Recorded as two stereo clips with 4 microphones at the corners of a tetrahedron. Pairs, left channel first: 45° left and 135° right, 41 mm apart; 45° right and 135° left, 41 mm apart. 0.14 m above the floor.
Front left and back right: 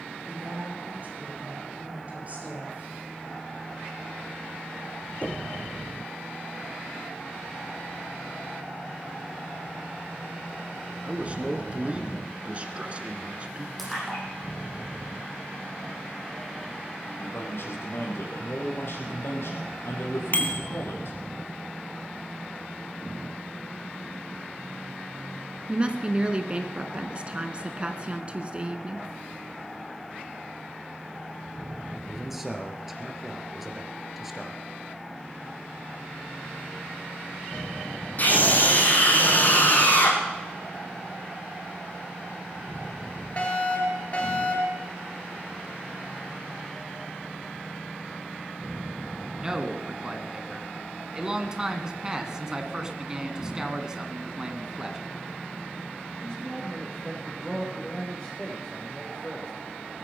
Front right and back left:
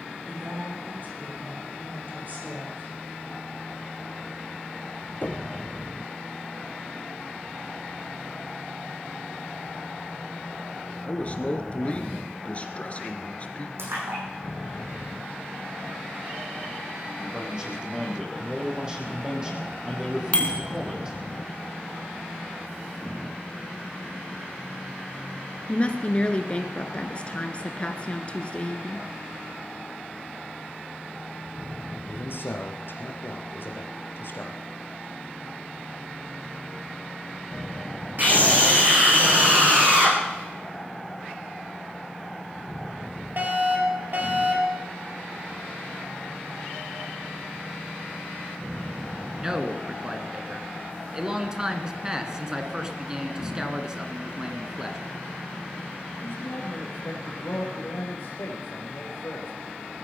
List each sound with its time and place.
0.3 s a woman speaking: 175° left, 9.5 m
5.2 s knocking: 5° right, 2.5 m
11.0 s a man speaking: 90° right, 1.9 m
13.8 s a splash: 135° left, 7.5 m
17.2 s a man speaking: 65° left, 4.5 m
20.3 s a bicycle bell: 10° left, 2.5 m
25.7 s a woman speaking: 90° right, 1.4 m
32.0 s a man speaking: 50° right, 2.5 m
38.2 s a scream: 90° left, 6 m
43.4 s a fire alarm: 100° left, 4 m
49.4 s a man speaking: straight behind, 1.7 m
56.2 s a man speaking: 40° right, 4 m